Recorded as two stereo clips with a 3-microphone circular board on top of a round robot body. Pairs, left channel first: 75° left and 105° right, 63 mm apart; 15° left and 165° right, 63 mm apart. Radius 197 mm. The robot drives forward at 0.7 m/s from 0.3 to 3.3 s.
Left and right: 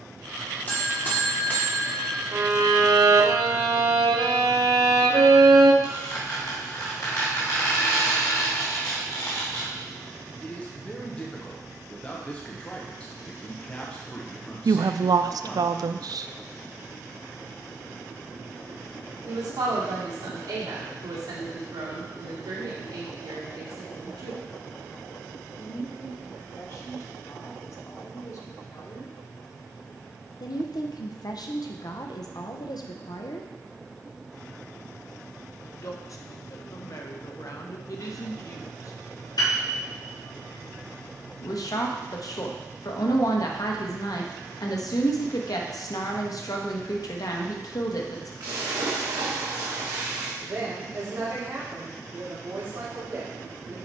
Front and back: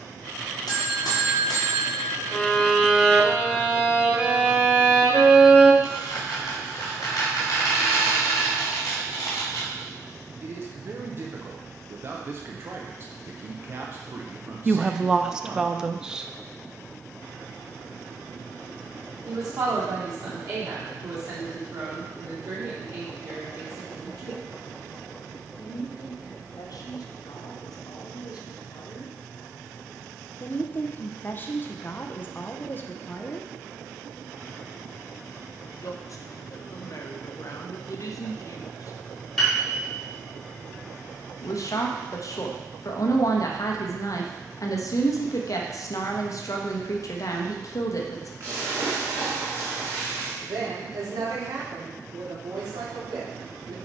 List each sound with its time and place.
0.7 s a buzzer: 10° left, 2 m; by 2.2 s 20° left, 1.2 m
2.3 s a violin: 50° right, 1.1 m; by 5.7 s 90° right, 0.9 m
5.8 s a squeak: 45° left, 2.5 m
10.4 s a man speaking: 145° left, 1.0 m
14.7 s a woman speaking: 85° right, 0.5 m
19.3 s a woman speaking: 130° right, 2.5 m
25.6 s a woman speaking: 35° left, 1.6 m
30.4 s a woman speaking: 75° left, 0.9 m
35.6 s a woman speaking: 45° left, 1.4 m
39.4 s a piano: 100° left, 2.5 m
41.4 s a woman speaking: 50° left, 1.2 m
48.4 s a splash: 115° right, 0.5 m
50.4 s a woman speaking: 165° right, 2.5 m